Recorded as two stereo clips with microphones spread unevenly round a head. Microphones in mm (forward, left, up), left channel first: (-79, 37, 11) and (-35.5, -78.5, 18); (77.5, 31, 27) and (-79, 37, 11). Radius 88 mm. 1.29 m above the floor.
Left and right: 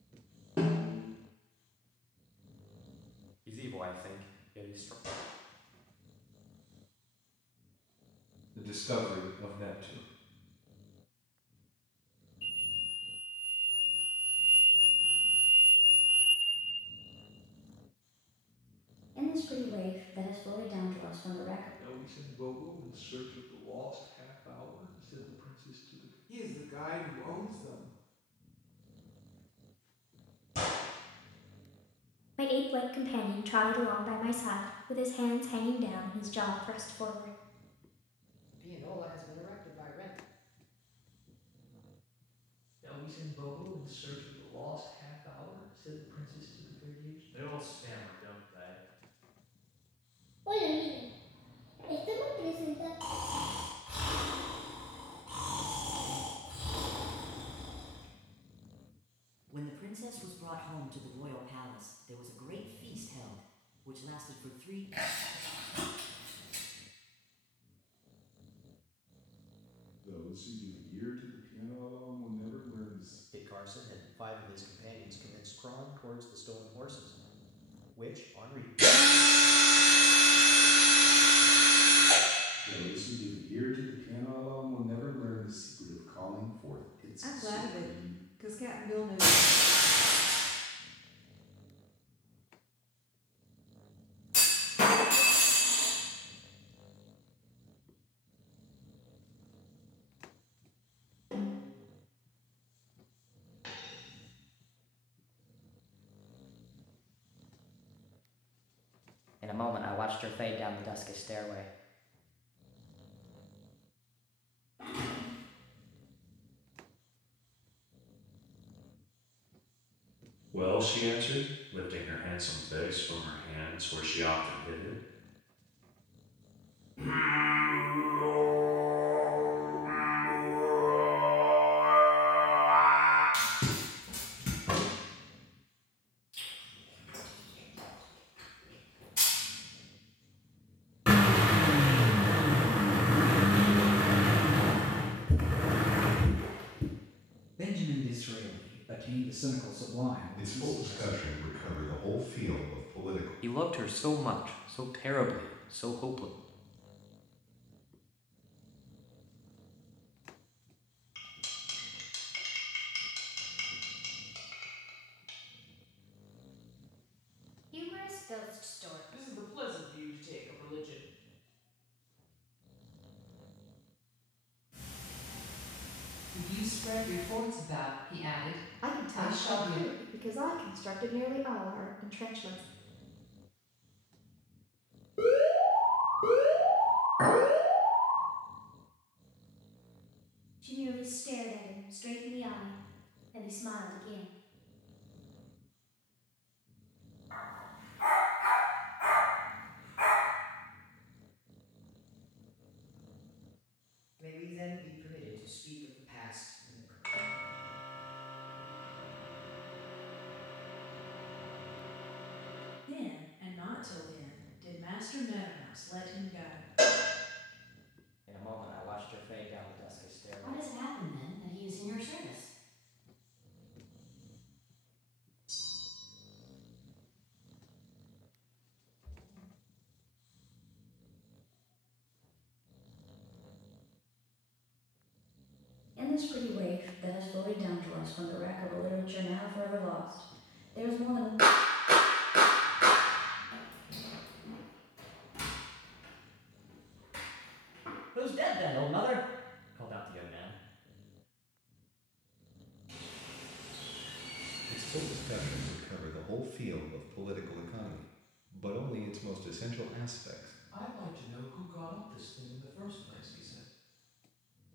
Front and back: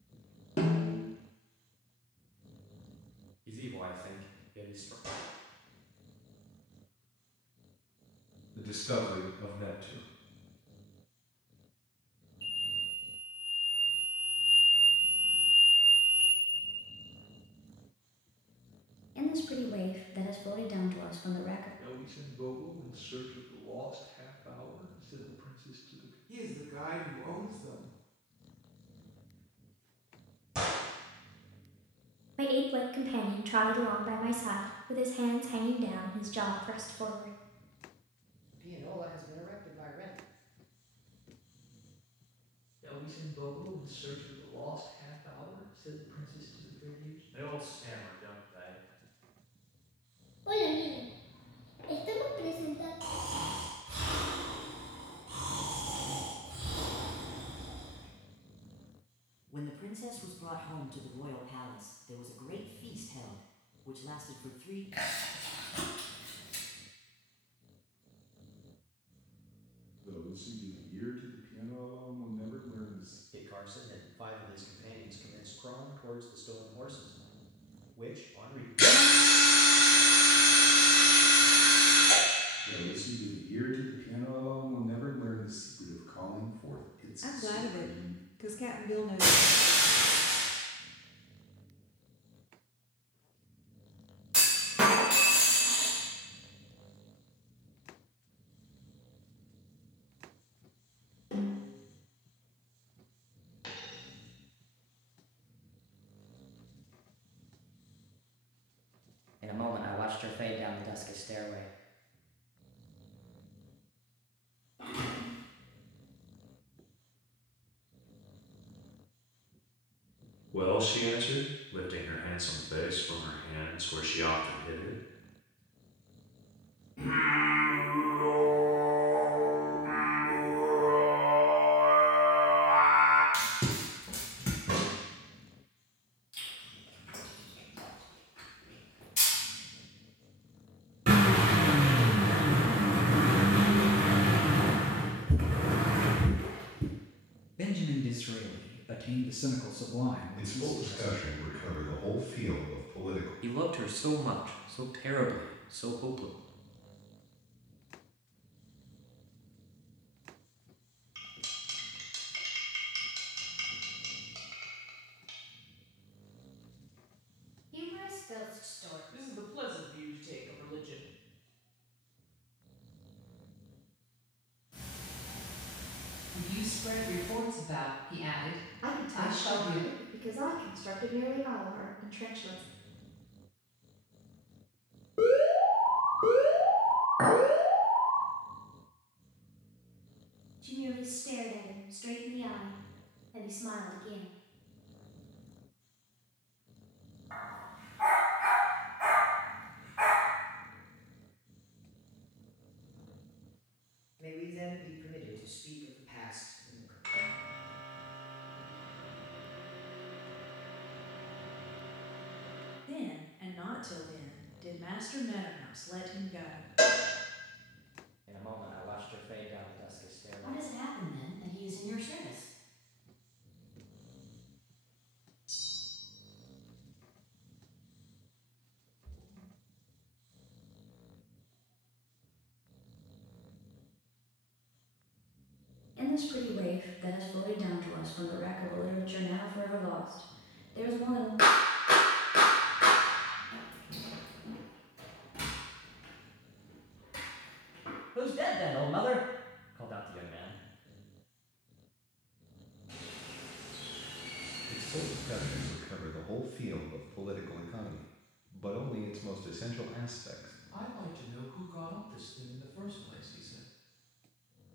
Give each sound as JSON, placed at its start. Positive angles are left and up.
{"t": 0.6, "sound": "a snare drum", "azimuth_deg": 0, "distance_m": 0.9}
{"t": 3.5, "sound": "a man speaking", "azimuth_deg": -150, "distance_m": 0.8}
{"t": 5.0, "sound": "a gunshot", "azimuth_deg": 125, "distance_m": 1.4}
{"t": 8.6, "sound": "a man speaking", "azimuth_deg": -25, "distance_m": 1.5}
{"t": 12.4, "sound": "an explosion", "azimuth_deg": 70, "distance_m": 1.2}
{"t": 19.1, "sound": "a woman speaking", "azimuth_deg": 35, "distance_m": 0.6}
{"t": 21.8, "sound": "a man speaking", "azimuth_deg": 115, "distance_m": 1.1}
{"t": 26.3, "sound": "a woman speaking", "azimuth_deg": 140, "distance_m": 1.0}
{"t": 30.6, "sound": "a gunshot", "azimuth_deg": 90, "distance_m": 1.7}
{"t": 32.4, "sound": "a woman speaking", "azimuth_deg": 135, "distance_m": 0.7}
{"t": 38.5, "sound": "a man speaking", "azimuth_deg": 145, "distance_m": 1.0}
{"t": 42.8, "sound": "a man speaking", "azimuth_deg": 55, "distance_m": 1.8}
{"t": 47.3, "sound": "a man speaking", "azimuth_deg": 95, "distance_m": 1.5}
{"t": 50.5, "sound": "a child speaking", "azimuth_deg": -20, "distance_m": 0.5}
{"t": 53.0, "sound": "snoring", "azimuth_deg": -145, "distance_m": 1.1}
{"t": 59.5, "sound": "a man speaking", "azimuth_deg": -55, "distance_m": 0.5}
{"t": 64.9, "sound": "chewing", "azimuth_deg": -55, "distance_m": 0.8}
{"t": 70.0, "sound": "a man speaking", "azimuth_deg": 100, "distance_m": 1.0}
{"t": 73.3, "sound": "a man speaking", "azimuth_deg": -125, "distance_m": 0.7}
{"t": 78.8, "sound": "a drill", "azimuth_deg": -20, "distance_m": 0.5}
{"t": 82.7, "sound": "a man speaking", "azimuth_deg": 20, "distance_m": 1.1}
{"t": 87.2, "sound": "a woman speaking", "azimuth_deg": 15, "distance_m": 0.5}
{"t": 89.2, "sound": "breaking glass", "azimuth_deg": -110, "distance_m": 0.9}
{"t": 94.3, "sound": "a clunk", "azimuth_deg": 95, "distance_m": 1.0}
{"t": 101.3, "sound": "a snare drum", "azimuth_deg": -5, "distance_m": 1.2}
{"t": 103.6, "sound": "a dropped coin", "azimuth_deg": 30, "distance_m": 0.6}
{"t": 109.4, "sound": "a man speaking", "azimuth_deg": -170, "distance_m": 0.6}
{"t": 114.8, "sound": "a thud", "azimuth_deg": 0, "distance_m": 0.8}
{"t": 120.5, "sound": "a man speaking", "azimuth_deg": -25, "distance_m": 0.8}
{"t": 127.0, "sound": "singing", "azimuth_deg": 40, "distance_m": 1.5}
{"t": 133.3, "sound": "tape being pulled", "azimuth_deg": 70, "distance_m": 0.9}
{"t": 134.7, "sound": "a crack", "azimuth_deg": -150, "distance_m": 0.8}
{"t": 136.3, "sound": "chewing", "azimuth_deg": 55, "distance_m": 1.9}
{"t": 139.2, "sound": "a camera shutter", "azimuth_deg": 35, "distance_m": 1.4}
{"t": 141.1, "sound": "a drill", "azimuth_deg": -145, "distance_m": 1.3}
{"t": 147.6, "sound": "a man speaking", "azimuth_deg": -10, "distance_m": 0.5}
{"t": 150.3, "sound": "a man speaking", "azimuth_deg": 55, "distance_m": 1.8}
{"t": 153.4, "sound": "a man speaking", "azimuth_deg": -170, "distance_m": 0.6}
{"t": 161.2, "sound": "cutlery clinking", "azimuth_deg": 130, "distance_m": 0.5}
{"t": 167.7, "sound": "a woman speaking", "azimuth_deg": -130, "distance_m": 0.8}
{"t": 169.1, "sound": "a woman speaking", "azimuth_deg": 120, "distance_m": 1.2}
{"t": 174.7, "sound": "ticking", "azimuth_deg": 60, "distance_m": 0.8}
{"t": 176.3, "sound": "a woman speaking", "azimuth_deg": 55, "distance_m": 1.9}
{"t": 178.8, "sound": "a woman speaking", "azimuth_deg": -135, "distance_m": 0.6}
{"t": 185.2, "sound": "an alarm", "azimuth_deg": 70, "distance_m": 0.8}
{"t": 187.2, "sound": "a clink", "azimuth_deg": 80, "distance_m": 1.7}
{"t": 190.6, "sound": "a woman speaking", "azimuth_deg": 110, "distance_m": 1.2}
{"t": 197.3, "sound": "a dog barking", "azimuth_deg": 90, "distance_m": 1.8}
{"t": 204.2, "sound": "a man speaking", "azimuth_deg": 50, "distance_m": 1.7}
{"t": 207.0, "sound": "a microwave", "azimuth_deg": -175, "distance_m": 0.6}
{"t": 212.9, "sound": "a woman speaking", "azimuth_deg": 85, "distance_m": 1.1}
{"t": 216.8, "sound": "a cowbell", "azimuth_deg": -10, "distance_m": 1.4}
{"t": 218.3, "sound": "a man speaking", "azimuth_deg": 130, "distance_m": 0.7}
{"t": 220.4, "sound": "a woman speaking", "azimuth_deg": 45, "distance_m": 1.8}
{"t": 225.5, "sound": "a bell", "azimuth_deg": 10, "distance_m": 1.1}
{"t": 229.1, "sound": "a splash", "azimuth_deg": 40, "distance_m": 1.8}
{"t": 236.0, "sound": "a woman speaking", "azimuth_deg": -10, "distance_m": 1.3}
{"t": 241.4, "sound": "a clap", "azimuth_deg": -45, "distance_m": 0.8}
{"t": 243.5, "sound": "footsteps", "azimuth_deg": 140, "distance_m": 1.7}
{"t": 248.2, "sound": "a man speaking", "azimuth_deg": -90, "distance_m": 0.6}
{"t": 252.9, "sound": "a bird", "azimuth_deg": -65, "distance_m": 0.8}
{"t": 254.7, "sound": "a man speaking", "azimuth_deg": -85, "distance_m": 0.6}
{"t": 260.7, "sound": "a woman speaking", "azimuth_deg": 45, "distance_m": 1.9}